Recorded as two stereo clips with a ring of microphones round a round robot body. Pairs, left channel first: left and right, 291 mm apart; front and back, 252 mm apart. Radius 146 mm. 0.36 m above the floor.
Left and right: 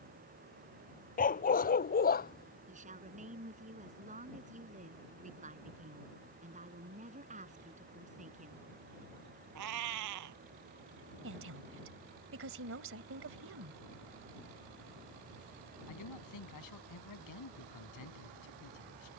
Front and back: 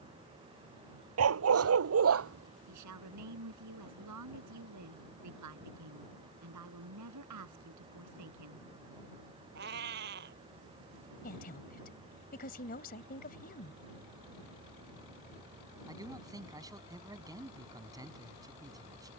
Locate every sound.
1.2 s a dog barking: 155° left; by 2.6 s 150° left
2.7 s a woman speaking: 155° right
9.6 s a cat meowing: 120° right
11.2 s a woman speaking: 55° right
15.9 s a man speaking: 105° left